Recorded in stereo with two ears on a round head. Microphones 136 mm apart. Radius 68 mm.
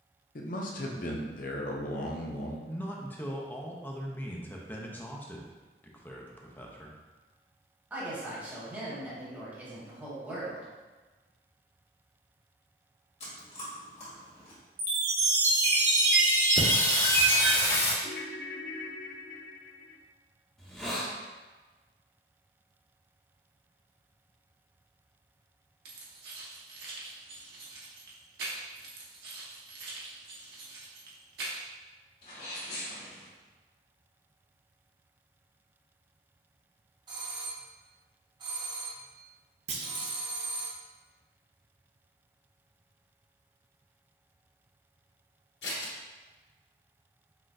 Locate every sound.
0.3 s a man speaking: 55° left (ahead or behind), 0.6 m
2.7 s a man speaking: 10° left (ahead or behind), 0.5 m
7.9 s a woman speaking: 10° right (ahead or behind), 1.3 m
13.2 s chewing: 45° left (ahead or behind), 1.7 m
14.8 s a chime: 55° right (ahead or behind), 1.4 m
16.6 s singing: 60° left (ahead or behind), 1.6 m
18.0 s a ringtone: 60° left (ahead or behind), 0.8 m
20.6 s a hiss: 5° left (ahead or behind), 0.9 m
25.9 s keys jangling: 75° right (ahead or behind), 1.0 m
32.2 s a sneeze: 60° left (ahead or behind), 1.7 m
37.1 s a doorbell: 30° right (ahead or behind), 1.0 m
39.7 s a clunk: 40° right (ahead or behind), 0.6 m
45.6 s scissors: 80° left, 1.6 m